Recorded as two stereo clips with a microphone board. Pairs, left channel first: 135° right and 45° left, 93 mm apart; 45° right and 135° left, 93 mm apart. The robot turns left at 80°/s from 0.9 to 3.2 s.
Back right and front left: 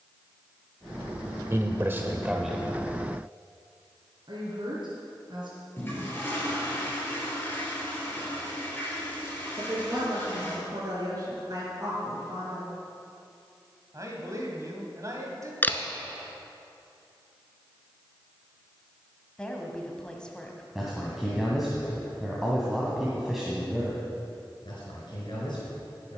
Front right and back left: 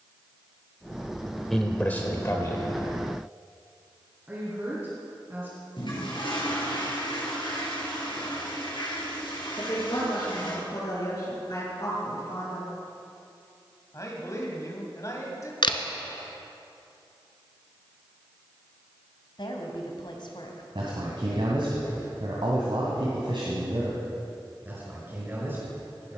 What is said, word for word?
Impresentable. Are you hurt? Asked Peter. It is one version of the total illusion. I'm awfully fond of it. I believe you, and I did. That would be the place where it That's why it came down this way. There are always a lot of people fishing in the river. That's why it came down this way.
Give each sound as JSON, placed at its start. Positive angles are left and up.
{"t": 1.5, "sound": "a man speaking", "azimuth_deg": 45, "distance_m": 0.9}
{"t": 4.3, "sound": "a woman speaking", "azimuth_deg": 70, "distance_m": 3.0}
{"t": 5.8, "sound": "a toilet flushing", "azimuth_deg": -70, "distance_m": 5.5}
{"t": 9.6, "sound": "a woman speaking", "azimuth_deg": 0, "distance_m": 5.5}
{"t": 13.9, "sound": "a man speaking", "azimuth_deg": 0, "distance_m": 2.5}
{"t": 15.6, "sound": "a camera shutter", "azimuth_deg": -70, "distance_m": 0.9}
{"t": 19.4, "sound": "a woman speaking", "azimuth_deg": -55, "distance_m": 2.0}
{"t": 20.8, "sound": "a man speaking", "azimuth_deg": 130, "distance_m": 2.0}
{"t": 24.6, "sound": "a man speaking", "azimuth_deg": -165, "distance_m": 5.0}